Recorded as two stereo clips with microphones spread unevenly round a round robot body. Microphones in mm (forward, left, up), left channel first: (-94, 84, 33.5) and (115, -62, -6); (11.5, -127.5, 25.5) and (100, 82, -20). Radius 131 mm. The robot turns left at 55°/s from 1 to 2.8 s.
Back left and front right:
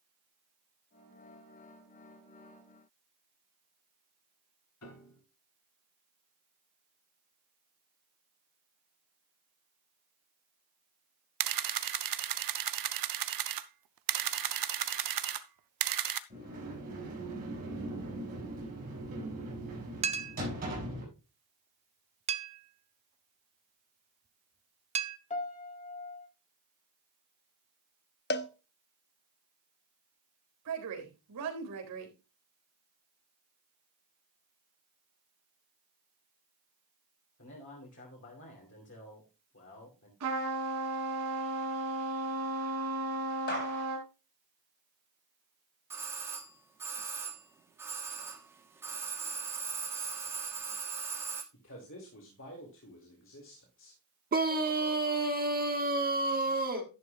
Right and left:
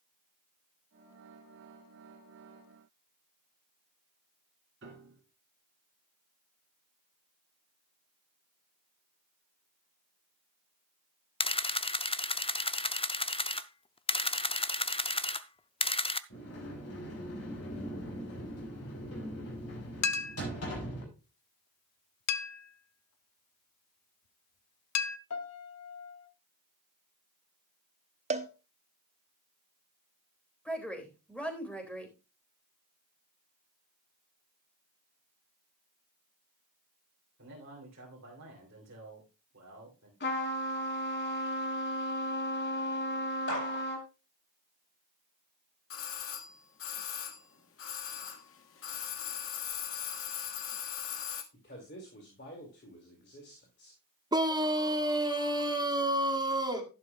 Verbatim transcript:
Gregory, run, Gregory. From then on, we traveled by land until, well... Because this was vital to his existence.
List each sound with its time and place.
4.8 s a piano: 120° left, 2.5 m
11.4 s a camera shutter: 45° right, 0.5 m
16.3 s a sliding door: 90° right, 6 m
20.0 s a clink: 100° right, 0.7 m
25.3 s a piano: 150° right, 1.2 m
28.3 s a cowbell: 100° left, 0.7 m
30.6 s a woman speaking: 25° right, 3.5 m
37.4 s a man speaking: 105° left, 3 m
40.2 s a trumpet: 75° right, 3 m
43.5 s a gunshot: 160° right, 9.5 m
45.9 s a doorbell: 105° right, 1.4 m
51.5 s a man speaking: 170° right, 2 m
54.3 s a scream: 5° left, 1.8 m